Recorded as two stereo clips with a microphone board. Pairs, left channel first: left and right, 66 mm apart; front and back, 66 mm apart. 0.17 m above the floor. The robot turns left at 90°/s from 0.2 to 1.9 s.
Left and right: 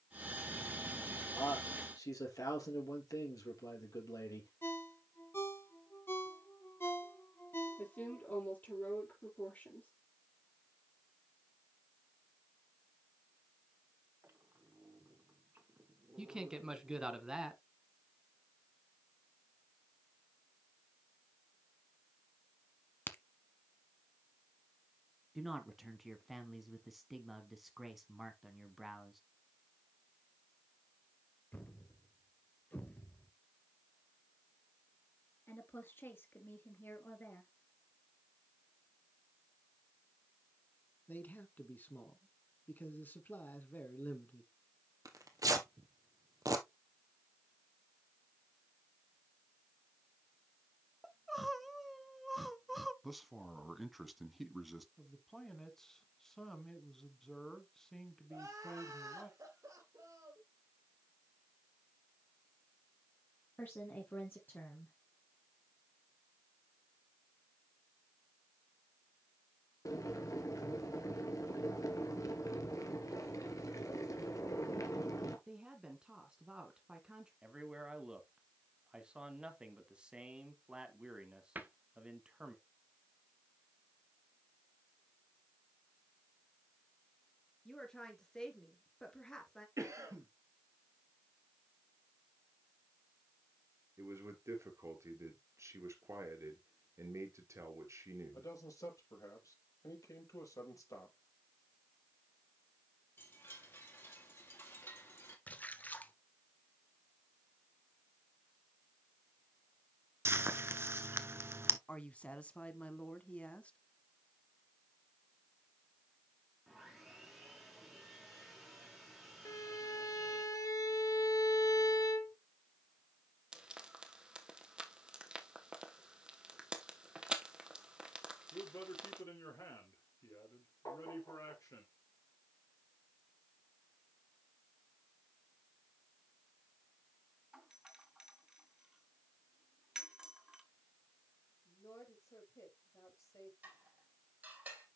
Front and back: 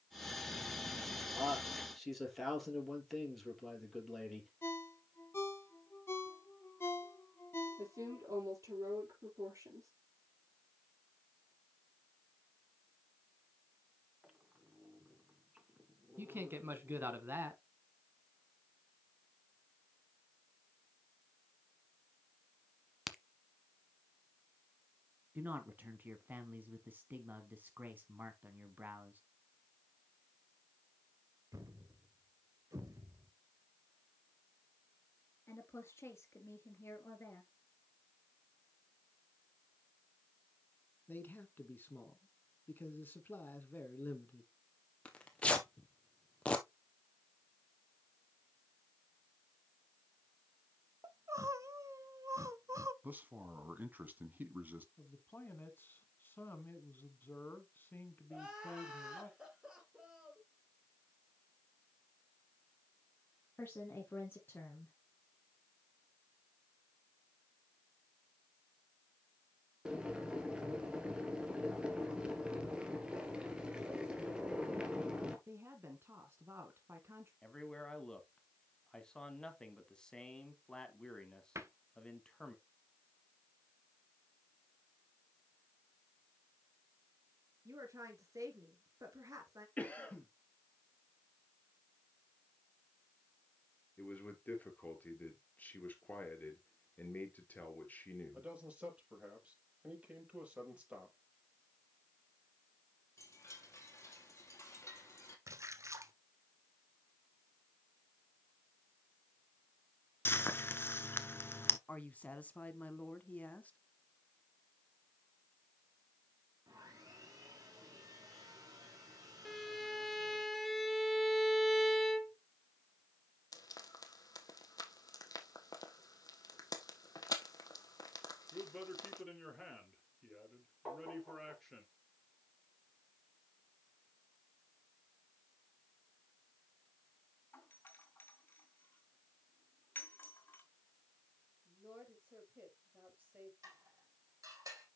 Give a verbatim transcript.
Ah, she's a thousand and one things, replied the good lady. Assumed almost heroic proportions. You can't get much good out of that. Do not return to your families with the stigma of disgrace marked on your brows. And a postchaise could meet him here or there. They'd have to be small, because the supply is very limited. Thus far, our interest in heat resistance of the planets, some, it was observed, seem to be fading away. Person, a forensic term. They had been tossed about by contrast. Everywhere I looked, I saw nothing but the same flat weariness of interment. You are trying to save me, but perhaps I... It was with difficulty that she was quieted and made to tell what she knew. A dozen steps, perhaps, and he came to a sudden stop. Are you satisfied, my lord? He asked. You'd better keep it in your hand, he added, ready for action. Nor did Sir Pitt vouchsafe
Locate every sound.
1.3 s a man speaking: 140° left, 4.5 m; by 4.5 s 90° left, 4.5 m
4.6 s a ringtone: 45° left, 1.1 m
7.8 s a woman speaking: 150° left, 3.5 m
14.2 s a squeak: 110° right, 1.4 m
16.2 s a man speaking: 160° right, 1.4 m
23.1 s a crack: 90° left, 1.0 m
25.4 s a man speaking: 175° right, 1.1 m
31.5 s a thud: 150° left, 1.2 m
35.5 s a woman speaking: 40° left, 2.5 m
41.1 s a man speaking: 45° left, 1.7 m
45.0 s tearing paper: 70° right, 1.5 m
51.0 s crying: straight behind, 0.6 m
53.0 s a man speaking: 175° right, 1.1 m
55.0 s a man speaking: 10° left, 1.6 m
58.3 s crying: 105° right, 4 m
63.6 s a woman speaking: 45° left, 1.6 m
69.8 s boiling: 105° left, 1.8 m
75.5 s a woman speaking: 160° right, 1.5 m
77.4 s a man speaking: 50° right, 1.4 m
81.5 s a cupboard door: 145° right, 0.9 m
87.7 s a woman speaking: 170° left, 2.5 m
89.8 s a cough: 65° right, 3 m
94.0 s a man speaking: 60° right, 2.5 m
98.3 s a man speaking: 110° left, 5 m
103.2 s a chime: 40° left, 2.5 m
105.5 s a splash: 150° left, 0.9 m
110.2 s frying: 50° right, 0.8 m
111.9 s a woman speaking: 40° left, 1.2 m
116.7 s sawing: 175° right, 3.5 m
119.5 s a violin: 90° left, 1.0 m
123.5 s frying: 15° right, 1.2 m
128.5 s a man speaking: 85° left, 3.5 m
130.8 s tapping: 95° left, 4.5 m
137.5 s a doorbell: 20° right, 2.5 m
141.7 s a woman speaking: 125° left, 5 m
143.6 s dishes clattering: 150° right, 5 m